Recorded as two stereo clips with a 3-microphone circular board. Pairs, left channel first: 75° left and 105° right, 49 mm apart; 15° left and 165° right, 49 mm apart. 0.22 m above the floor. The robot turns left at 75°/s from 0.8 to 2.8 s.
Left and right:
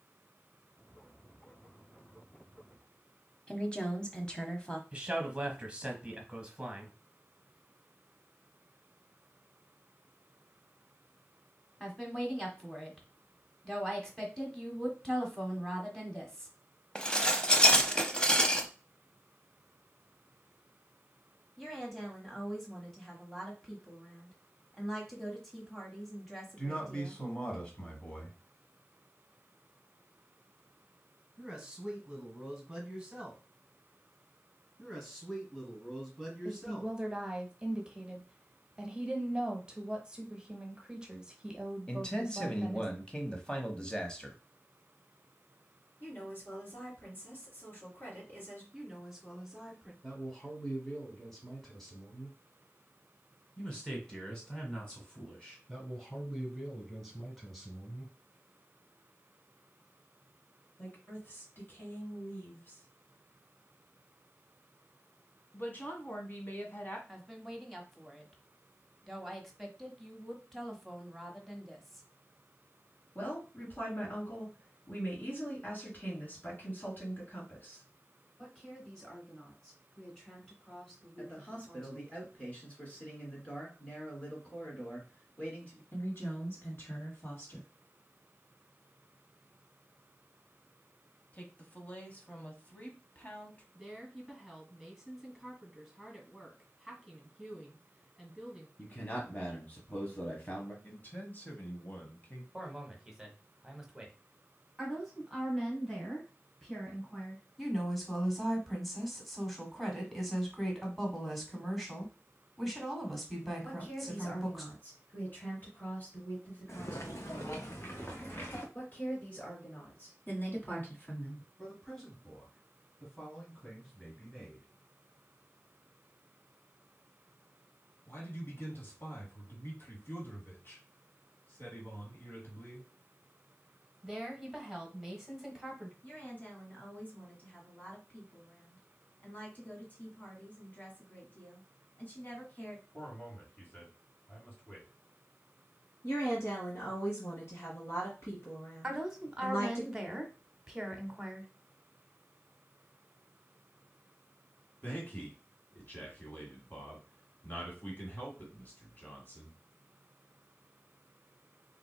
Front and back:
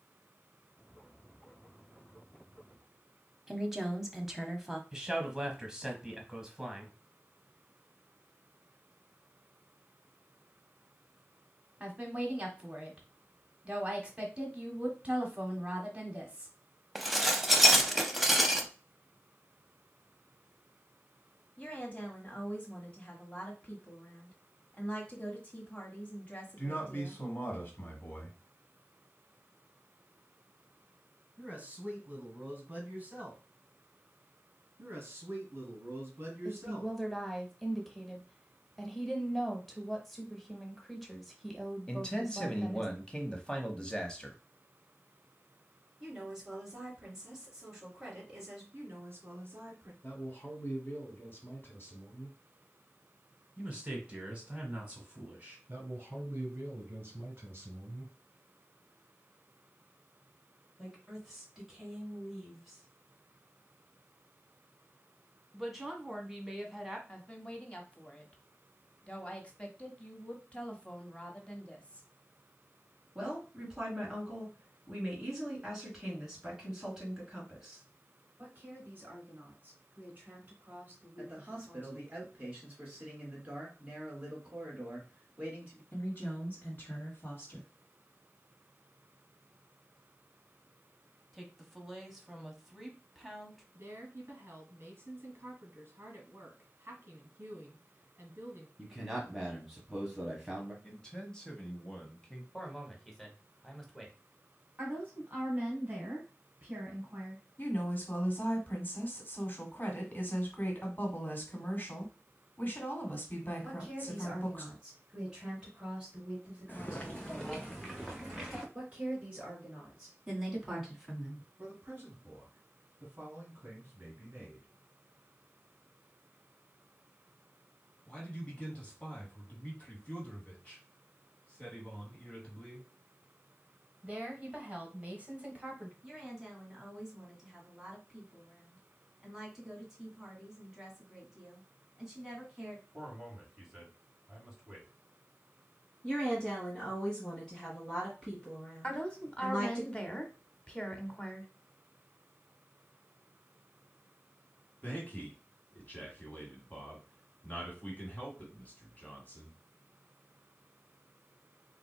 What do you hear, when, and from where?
3.5 s a woman speaking: 120° left, 1.0 m
4.9 s a man speaking: 105° right, 1.2 m
11.8 s a woman speaking: 150° left, 1.2 m
16.9 s dishes clattering: 110° left, 0.6 m
21.6 s a woman speaking: straight ahead, 1.1 m
26.6 s a man speaking: 10° left, 1.6 m
31.4 s a man speaking: 175° right, 1.7 m
34.8 s a man speaking: 160° left, 2.5 m
36.5 s a woman speaking: 65° right, 1.1 m
41.9 s a man speaking: 40° left, 0.9 m
46.0 s a woman speaking: 120° left, 3 m
48.7 s a woman speaking: 165° left, 2.5 m
50.0 s a man speaking: 5° left, 1.4 m
53.6 s a man speaking: 145° left, 2 m
55.7 s a man speaking: 160° left, 3 m
60.8 s a woman speaking: 115° left, 3 m
65.5 s a woman speaking: 110° left, 1.3 m
67.1 s a woman speaking: 10° right, 1.0 m
73.2 s a woman speaking: 120° left, 3 m
78.4 s a woman speaking: 150° left, 3 m
81.2 s a man speaking: 135° left, 2.5 m
85.9 s a woman speaking: 60° left, 2 m
91.3 s a woman speaking: 115° left, 1.2 m
93.8 s a woman speaking: 165° left, 2.5 m
98.8 s a man speaking: 115° left, 1.3 m
100.8 s a man speaking: 80° left, 1.3 m
102.5 s a man speaking: 45° right, 1.2 m
104.8 s a woman speaking: 160° left, 2.5 m
107.6 s a woman speaking: 15° right, 1.5 m
113.6 s a woman speaking: 120° left, 2.5 m
116.7 s footsteps: 70° left, 0.8 m; by 118.7 s 120° left, 1.9 m
118.8 s a woman speaking: 140° left, 2.5 m
120.3 s a woman speaking: 115° left, 2 m
121.6 s a man speaking: 155° left, 2.5 m
128.1 s a man speaking: 75° left, 2 m
134.0 s a woman speaking: 175° left, 1.5 m
136.0 s a woman speaking: 120° left, 2 m
142.9 s a man speaking: 120° left, 3 m
146.0 s a woman speaking: 95° left, 1.7 m
148.8 s a woman speaking: 35° right, 1.2 m
154.8 s a man speaking: 45° left, 2 m